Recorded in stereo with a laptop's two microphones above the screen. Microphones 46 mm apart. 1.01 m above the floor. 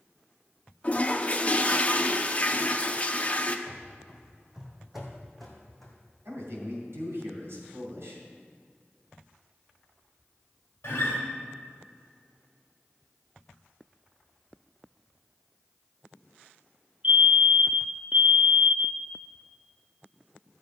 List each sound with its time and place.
0.8 s a toilet flushing: 30° left (ahead or behind), 0.6 m
3.7 s running footsteps: 30° right (ahead or behind), 1.8 m; by 6.0 s 10° left (ahead or behind), 2.5 m
6.2 s a man speaking: 70° right (ahead or behind), 3 m
10.8 s a guitar: 60° left (ahead or behind), 2.5 m
17.0 s a fire alarm: 30° right (ahead or behind), 1.4 m